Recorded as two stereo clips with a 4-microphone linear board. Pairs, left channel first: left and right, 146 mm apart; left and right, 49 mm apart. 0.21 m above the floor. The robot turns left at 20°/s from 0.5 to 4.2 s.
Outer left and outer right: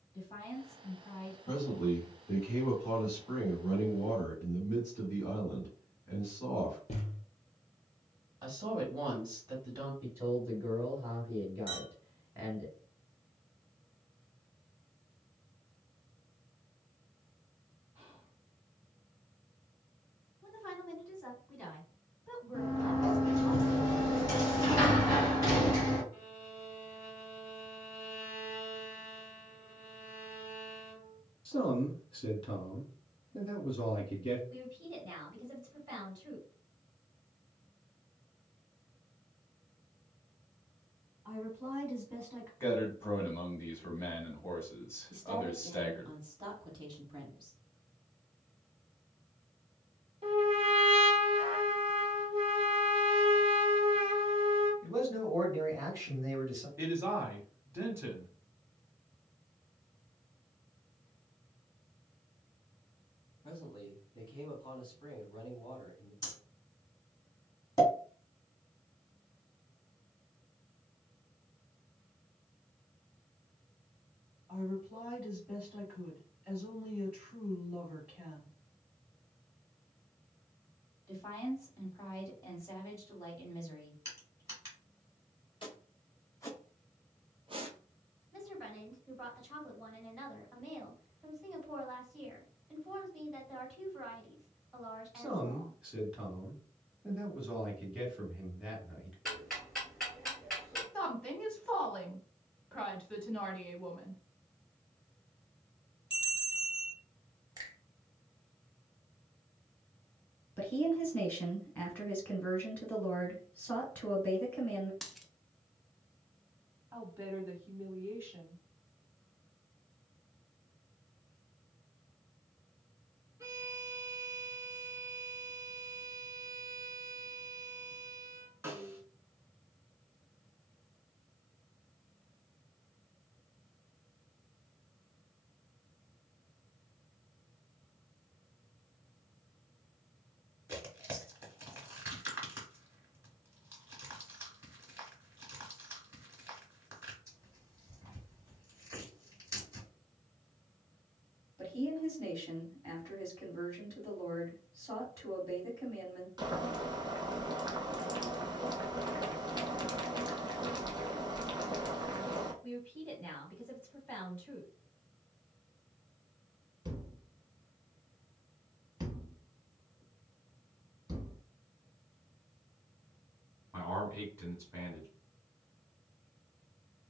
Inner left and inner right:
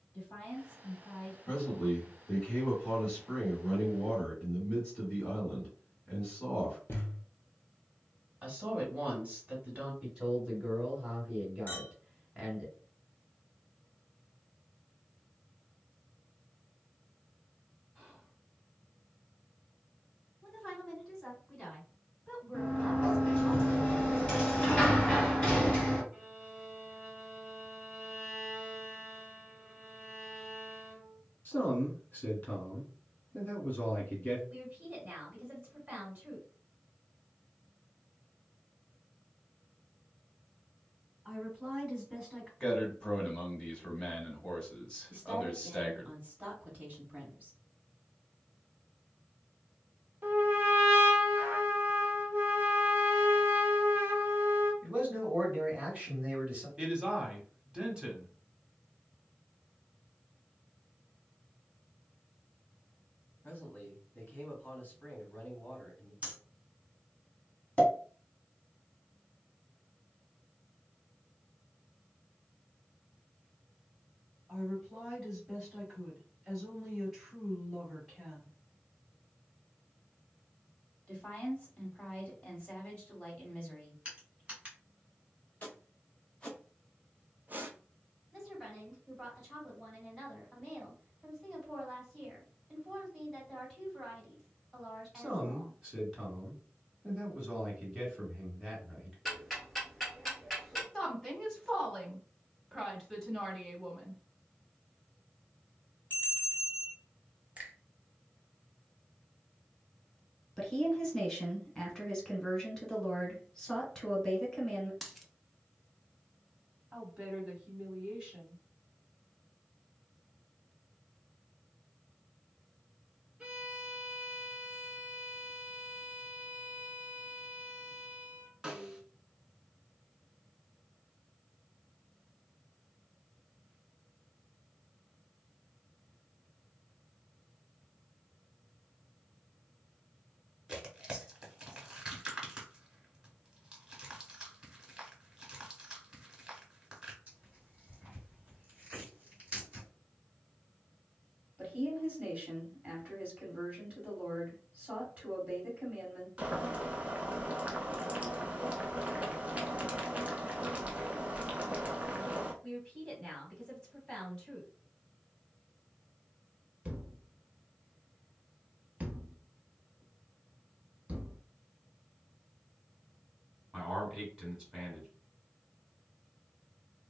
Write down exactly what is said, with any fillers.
Presently they came upon a spring of running water in the midst of the island, and saw I saw at once that the donkey told the girl how he had got it, and When the final minute is up, we die. But we're plus also Some, said Tom, and that was all I could get. We repeat it now because of its profound truth. I replied as best I could. Scattered prone among these were men and horses. Others staggered on stock quotation printers. It was no ordinary action they were deciding. It is I, Denton. Presently they came upon a spring of running water in the I replied as best I could, as only a true lover can. Defiance and pride and savage delight in misery. Mister Brennand, who brought the chocolate one and another, a male, from Singapore last year, informs me that there are two varieties, a large and Some, a small. Said Tom, and that was all I could get from him that night. Something is falling, cried the Thénardier woman. But he and his nation, after his conversion to the Lord, sought to obey the commandment. How better the humiliation. But he and his nation, after his conversion to the Lord, sought to obey the commandment. We repeat it now because of its profound truth. My arm ached in its bandage.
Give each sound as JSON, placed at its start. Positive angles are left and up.
{"t": 0.1, "sound": "a woman speaking", "side_deg": 25, "distance_m": 1.4}
{"t": 1.5, "sound": "a man speaking", "azimuth_deg": 85, "distance_m": 1.3}
{"t": 6.9, "sound": "a thud", "side_deg": 55, "distance_m": 1.0}
{"t": 8.4, "sound": "a woman speaking", "side_deg": -30, "distance_m": 1.5}
{"t": 10.0, "sound": "a man speaking", "side_deg": -15, "distance_m": 1.6}
{"t": 11.7, "sound": "a clink", "side_deg": 40, "distance_m": 1.2}
{"t": 17.9, "sound": "whispering", "side_deg": -10, "distance_m": 1.7}
{"t": 20.4, "sound": "a woman speaking", "side_deg": 5, "distance_m": 1.7}
{"t": 22.5, "sound": "a sliding door", "side_deg": 20, "distance_m": 1.6}
{"t": 26.1, "sound": "a violin", "side_deg": -20, "distance_m": 1.7}
{"t": 31.4, "sound": "a man speaking", "side_deg": 40, "distance_m": 1.3}
{"t": 34.5, "sound": "a woman speaking", "side_deg": -25, "distance_m": 1.3}
{"t": 41.2, "sound": "a woman speaking", "side_deg": -15, "distance_m": 1.8}
{"t": 42.6, "sound": "a man speaking", "side_deg": 20, "distance_m": 1.0}
{"t": 45.1, "sound": "a woman speaking", "side_deg": -35, "distance_m": 1.4}
{"t": 50.2, "sound": "a trumpet", "side_deg": -45, "distance_m": 1.1}
{"t": 54.8, "sound": "a man speaking", "side_deg": -25, "distance_m": 1.4}
{"t": 56.8, "sound": "a man speaking", "side_deg": -20, "distance_m": 1.0}
{"t": 63.4, "sound": "a man speaking", "side_deg": 35, "distance_m": 1.3}
{"t": 66.2, "sound": "breathing", "side_deg": -25, "distance_m": 1.7}
{"t": 67.8, "sound": "a pop", "side_deg": 25, "distance_m": 1.6}
{"t": 74.5, "sound": "a woman speaking", "side_deg": -10, "distance_m": 1.8}
{"t": 81.1, "sound": "a woman speaking", "side_deg": 25, "distance_m": 1.5}
{"t": 84.0, "sound": "crushing", "side_deg": -25, "distance_m": 1.8}
{"t": 85.6, "sound": "footsteps", "side_deg": 40, "distance_m": 1.1}
{"t": 88.3, "sound": "a woman speaking", "side_deg": 0, "distance_m": 1.9}
{"t": 95.2, "sound": "a man speaking", "side_deg": -5, "distance_m": 1.3}
{"t": 99.2, "sound": "ticking", "side_deg": 0, "distance_m": 1.2}
{"t": 100.9, "sound": "a woman speaking", "side_deg": 5, "distance_m": 1.0}
{"t": 106.1, "sound": "a bell", "side_deg": 40, "distance_m": 1.1}
{"t": 107.6, "sound": "a finger snap", "side_deg": -30, "distance_m": 0.8}
{"t": 110.6, "sound": "a woman speaking", "side_deg": 10, "distance_m": 1.1}
{"t": 115.0, "sound": "a dropped coin", "side_deg": 0, "distance_m": 0.5}
{"t": 116.9, "sound": "a woman speaking", "side_deg": -15, "distance_m": 1.1}
{"t": 123.4, "sound": "a violin", "side_deg": -20, "distance_m": 1.2}
{"t": 128.6, "sound": "a snare drum", "side_deg": -15, "distance_m": 0.6}
{"t": 140.7, "sound": "tearing paper", "side_deg": -15, "distance_m": 0.8}
{"t": 147.3, "sound": "tearing paper", "side_deg": -25, "distance_m": 1.5}
{"t": 151.6, "sound": "a woman speaking", "side_deg": -25, "distance_m": 1.5}
{"t": 156.4, "sound": "boiling", "side_deg": -30, "distance_m": 0.6}
{"t": 162.6, "sound": "a woman speaking", "side_deg": 15, "distance_m": 1.1}
{"t": 166.8, "sound": "a thud", "side_deg": -30, "distance_m": 0.8}
{"t": 173.7, "sound": "a man speaking", "side_deg": -20, "distance_m": 1.5}